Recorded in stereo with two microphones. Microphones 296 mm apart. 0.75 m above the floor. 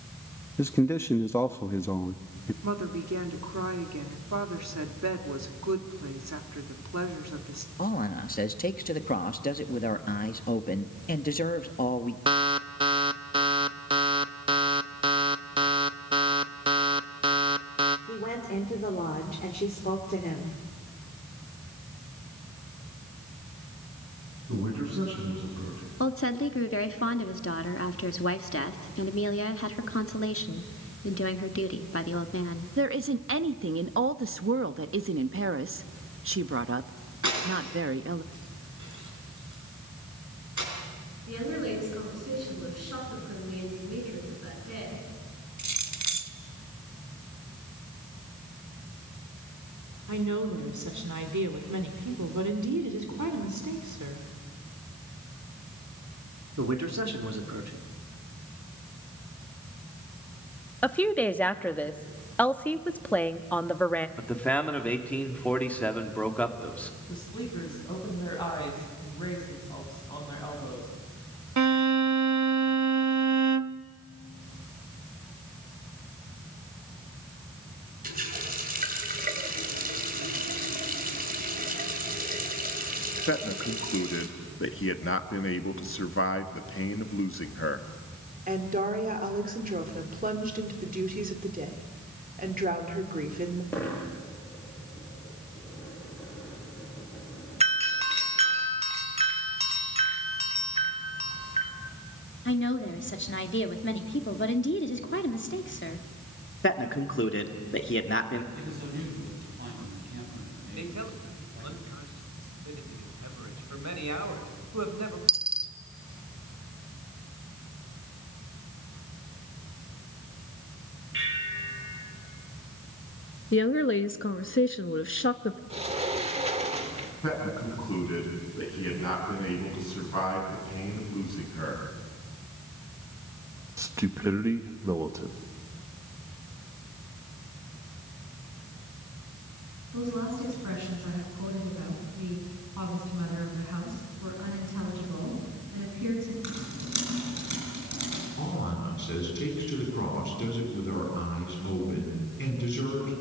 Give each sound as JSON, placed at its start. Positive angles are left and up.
{"t": 0.6, "sound": "a man speaking", "side_deg": 10, "distance_m": 0.5}
{"t": 2.6, "sound": "a woman speaking", "side_deg": -65, "distance_m": 2.0}
{"t": 7.8, "sound": "a man speaking", "side_deg": 30, "distance_m": 1.0}
{"t": 12.3, "sound": "an alarm", "side_deg": -15, "distance_m": 0.8}
{"t": 18.1, "sound": "a woman speaking", "side_deg": 30, "distance_m": 1.9}
{"t": 24.5, "sound": "a man speaking", "side_deg": -60, "distance_m": 6.0}
{"t": 26.0, "sound": "a woman speaking", "side_deg": 45, "distance_m": 1.4}
{"t": 32.8, "sound": "a woman speaking", "side_deg": -45, "distance_m": 0.7}
{"t": 37.2, "sound": "breaking glass", "side_deg": -75, "distance_m": 6.0}
{"t": 41.3, "sound": "a woman speaking", "side_deg": -55, "distance_m": 10.0}
{"t": 45.6, "sound": "keys jangling", "side_deg": -70, "distance_m": 1.1}
{"t": 50.1, "sound": "a woman speaking", "side_deg": -75, "distance_m": 2.0}
{"t": 56.6, "sound": "a man speaking", "side_deg": -65, "distance_m": 2.0}
{"t": 60.8, "sound": "a woman speaking", "side_deg": 5, "distance_m": 1.0}
{"t": 64.2, "sound": "a man speaking", "side_deg": 5, "distance_m": 2.0}
{"t": 67.1, "sound": "a woman speaking", "side_deg": 15, "distance_m": 5.0}
{"t": 71.6, "sound": "a violin", "side_deg": -70, "distance_m": 0.5}
{"t": 78.0, "sound": "a running tap", "side_deg": -30, "distance_m": 2.5}
{"t": 83.3, "sound": "a man speaking", "side_deg": 45, "distance_m": 1.4}
{"t": 88.5, "sound": "a woman speaking", "side_deg": -30, "distance_m": 2.5}
{"t": 93.7, "sound": "a dropped coin", "side_deg": 10, "distance_m": 8.5}
{"t": 97.6, "sound": "a doorbell", "side_deg": -20, "distance_m": 1.4}
{"t": 102.5, "sound": "a woman speaking", "side_deg": 40, "distance_m": 1.8}
{"t": 106.6, "sound": "a man speaking", "side_deg": 40, "distance_m": 1.9}
{"t": 108.5, "sound": "a man speaking", "side_deg": -35, "distance_m": 6.5}
{"t": 110.8, "sound": "a man speaking", "side_deg": -65, "distance_m": 3.5}
{"t": 115.3, "sound": "a dropped coin", "side_deg": -30, "distance_m": 0.8}
{"t": 121.1, "sound": "a bell", "side_deg": -45, "distance_m": 3.0}
{"t": 123.5, "sound": "a woman speaking", "side_deg": 45, "distance_m": 0.7}
{"t": 125.7, "sound": "a sliding door", "side_deg": -20, "distance_m": 1.4}
{"t": 127.2, "sound": "a man speaking", "side_deg": 15, "distance_m": 8.5}
{"t": 133.8, "sound": "a man speaking", "side_deg": -10, "distance_m": 1.0}
{"t": 139.9, "sound": "a woman speaking", "side_deg": -80, "distance_m": 9.0}
{"t": 146.4, "sound": "typing on a keyboard", "side_deg": -70, "distance_m": 7.5}
{"t": 148.4, "sound": "a man speaking", "side_deg": 35, "distance_m": 7.0}